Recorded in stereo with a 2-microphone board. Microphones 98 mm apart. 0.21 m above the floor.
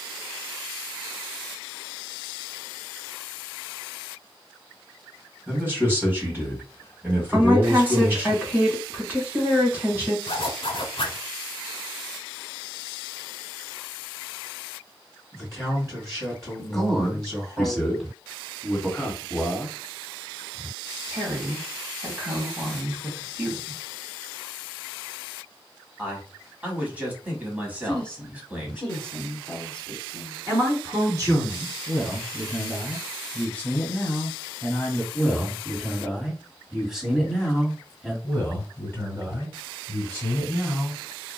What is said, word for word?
And this just said you did. And if the On my passage, I paid particular attention The Count of Chateau Noir is a he said, with a hat. Why? Harry had come armed with a few. I, I was just thinking of myself, Citizen. explained. Citizen, Am I pro-German? Well, returned I, you've seen it now, and I'm the... Well, returned I, you've seen it now, and... Well, returned I, you've seen it now,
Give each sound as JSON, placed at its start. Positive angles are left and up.
{"t": 5.5, "sound": "a man speaking", "side_deg": -25, "distance_m": 1.4}
{"t": 7.3, "sound": "a woman speaking", "side_deg": -20, "distance_m": 1.3}
{"t": 10.3, "sound": "a zipper", "side_deg": 65, "distance_m": 0.8}
{"t": 15.3, "sound": "a man speaking", "side_deg": -35, "distance_m": 2.5}
{"t": 16.7, "sound": "a man speaking", "side_deg": 0, "distance_m": 1.4}
{"t": 21.1, "sound": "a woman speaking", "side_deg": -20, "distance_m": 1.2}
{"t": 26.0, "sound": "a man speaking", "side_deg": -15, "distance_m": 1.1}
{"t": 27.8, "sound": "a woman speaking", "side_deg": 10, "distance_m": 1.0}
{"t": 30.5, "sound": "a man speaking", "side_deg": -40, "distance_m": 1.9}
{"t": 31.9, "sound": "a man speaking", "side_deg": 20, "distance_m": 1.1}
{"t": 35.1, "sound": "a man speaking", "side_deg": -5, "distance_m": 1.5}
{"t": 38.2, "sound": "a man speaking", "side_deg": 20, "distance_m": 1.6}